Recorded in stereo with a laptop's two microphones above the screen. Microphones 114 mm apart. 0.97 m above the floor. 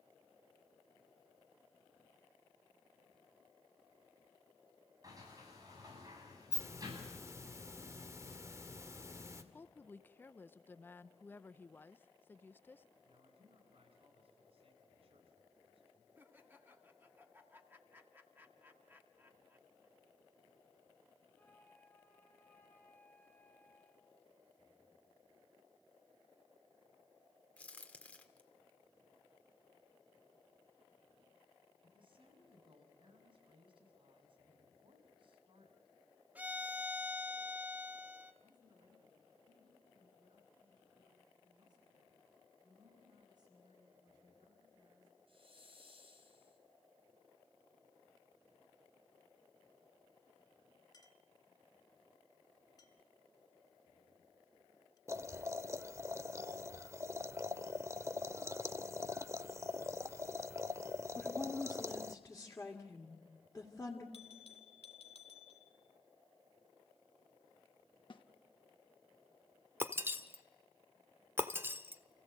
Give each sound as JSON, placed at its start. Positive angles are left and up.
{"t": 5.0, "sound": "a sliding door", "side_deg": -35, "distance_m": 9.0}
{"t": 6.5, "sound": "a hiss", "side_deg": -30, "distance_m": 2.0}
{"t": 9.5, "sound": "a woman speaking", "side_deg": 20, "distance_m": 0.6}
{"t": 13.0, "sound": "a man speaking", "side_deg": -60, "distance_m": 8.0}
{"t": 16.2, "sound": "laughter", "side_deg": -20, "distance_m": 1.7}
{"t": 21.4, "sound": "a flute", "side_deg": 20, "distance_m": 2.5}
{"t": 27.6, "sound": "a crack", "side_deg": 15, "distance_m": 2.5}
{"t": 31.8, "sound": "a woman speaking", "side_deg": -50, "distance_m": 6.0}
{"t": 36.4, "sound": "a violin", "side_deg": -15, "distance_m": 0.9}
{"t": 38.4, "sound": "a woman speaking", "side_deg": -40, "distance_m": 7.5}
{"t": 45.3, "sound": "a hiss", "side_deg": -55, "distance_m": 5.0}
{"t": 50.9, "sound": "a clink", "side_deg": 35, "distance_m": 1.5}
{"t": 55.1, "sound": "boiling", "side_deg": -25, "distance_m": 0.7}
{"t": 61.1, "sound": "a woman speaking", "side_deg": 20, "distance_m": 2.0}
{"t": 64.1, "sound": "a bell", "side_deg": -85, "distance_m": 2.5}
{"t": 68.1, "sound": "a snare drum", "side_deg": 50, "distance_m": 1.4}
{"t": 69.8, "sound": "breaking glass", "side_deg": -20, "distance_m": 1.4}